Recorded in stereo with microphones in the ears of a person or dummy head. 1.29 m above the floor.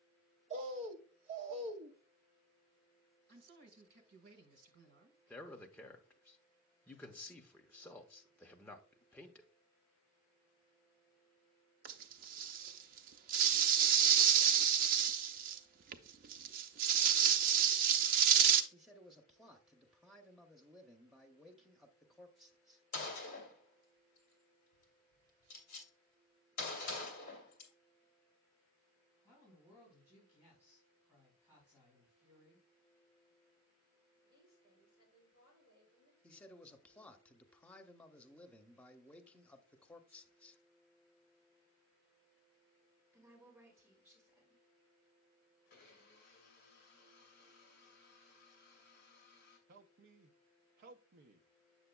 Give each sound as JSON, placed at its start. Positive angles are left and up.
{"t": 0.5, "sound": "a bird", "side_deg": -35, "distance_m": 1.0}
{"t": 3.3, "sound": "a man speaking", "side_deg": -65, "distance_m": 1.6}
{"t": 5.3, "sound": "a man speaking", "side_deg": 5, "distance_m": 0.8}
{"t": 11.8, "sound": "a rattle", "side_deg": -45, "distance_m": 0.5}
{"t": 18.7, "sound": "a man speaking", "side_deg": 0, "distance_m": 0.6}
{"t": 22.9, "sound": "a gunshot", "side_deg": 45, "distance_m": 2.0}
{"t": 29.2, "sound": "a woman speaking", "side_deg": -10, "distance_m": 4.0}
{"t": 34.2, "sound": "a woman speaking", "side_deg": -25, "distance_m": 6.0}
{"t": 36.2, "sound": "a man speaking", "side_deg": 5, "distance_m": 0.6}
{"t": 43.1, "sound": "a woman speaking", "side_deg": -10, "distance_m": 2.0}
{"t": 45.7, "sound": "a blender", "side_deg": 50, "distance_m": 1.7}
{"t": 49.7, "sound": "a man speaking", "side_deg": -50, "distance_m": 0.6}